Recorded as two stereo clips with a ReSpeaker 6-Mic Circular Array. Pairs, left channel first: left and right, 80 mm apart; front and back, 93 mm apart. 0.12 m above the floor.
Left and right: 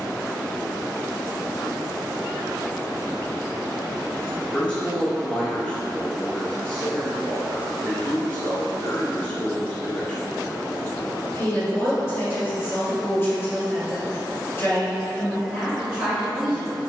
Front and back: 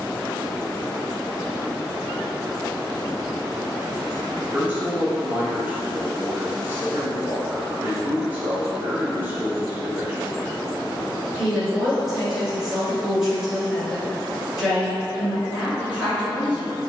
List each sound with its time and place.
4.4 s a man speaking: 140° left, 1.2 m
11.3 s a woman speaking: 100° left, 1.7 m
15.4 s a woman speaking: 130° right, 1.4 m